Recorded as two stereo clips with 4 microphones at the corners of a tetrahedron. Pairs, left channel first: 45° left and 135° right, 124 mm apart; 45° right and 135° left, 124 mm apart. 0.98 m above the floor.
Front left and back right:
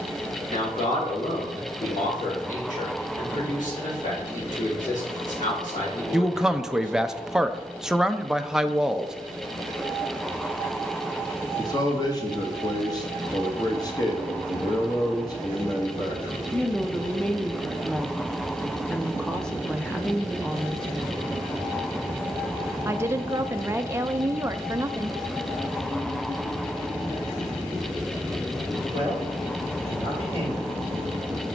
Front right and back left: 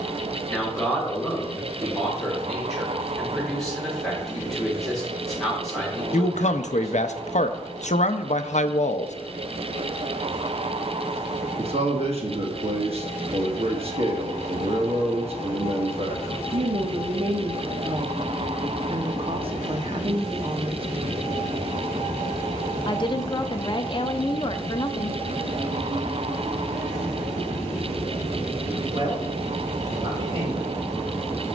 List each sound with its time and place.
0.5 s a man speaking: 45° left, 3.5 m
6.1 s a man speaking: 50° right, 0.5 m
11.6 s a man speaking: 100° left, 1.3 m
16.5 s a woman speaking: 125° left, 0.8 m
22.9 s a woman speaking: 70° right, 0.5 m
28.9 s a man speaking: 80° left, 3 m